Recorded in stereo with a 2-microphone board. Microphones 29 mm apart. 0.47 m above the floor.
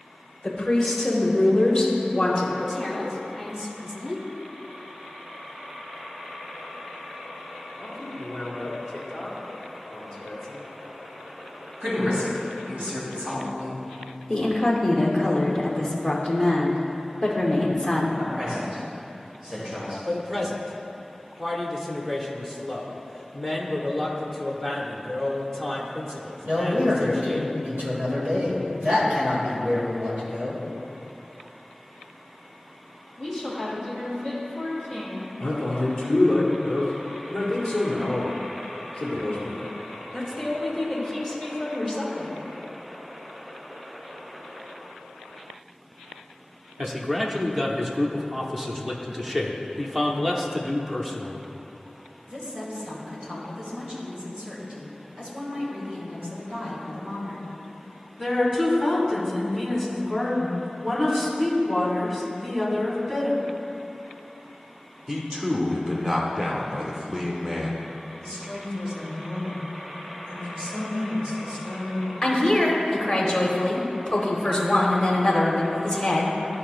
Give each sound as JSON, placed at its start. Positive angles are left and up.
{"t": 0.4, "sound": "a woman speaking", "side_deg": 25, "distance_m": 1.1}
{"t": 2.6, "sound": "a woman speaking", "side_deg": 0, "distance_m": 1.2}
{"t": 7.8, "sound": "a man speaking", "side_deg": 15, "distance_m": 1.4}
{"t": 11.8, "sound": "a woman speaking", "side_deg": -75, "distance_m": 2.5}
{"t": 14.3, "sound": "a woman speaking", "side_deg": 20, "distance_m": 1.0}
{"t": 18.2, "sound": "a man speaking", "side_deg": -35, "distance_m": 1.6}
{"t": 20.1, "sound": "a man speaking", "side_deg": -20, "distance_m": 0.9}
{"t": 26.4, "sound": "a man speaking", "side_deg": -60, "distance_m": 1.6}
{"t": 33.2, "sound": "a woman speaking", "side_deg": -20, "distance_m": 1.9}
{"t": 35.4, "sound": "a man speaking", "side_deg": 45, "distance_m": 1.6}
{"t": 40.1, "sound": "a woman speaking", "side_deg": 0, "distance_m": 1.5}
{"t": 46.8, "sound": "a man speaking", "side_deg": -15, "distance_m": 0.7}
{"t": 52.3, "sound": "a woman speaking", "side_deg": -40, "distance_m": 1.9}
{"t": 58.2, "sound": "a woman speaking", "side_deg": -20, "distance_m": 1.5}
{"t": 65.1, "sound": "a man speaking", "side_deg": -25, "distance_m": 1.0}
{"t": 68.2, "sound": "a woman speaking", "side_deg": -35, "distance_m": 1.8}
{"t": 72.2, "sound": "a woman speaking", "side_deg": 35, "distance_m": 1.0}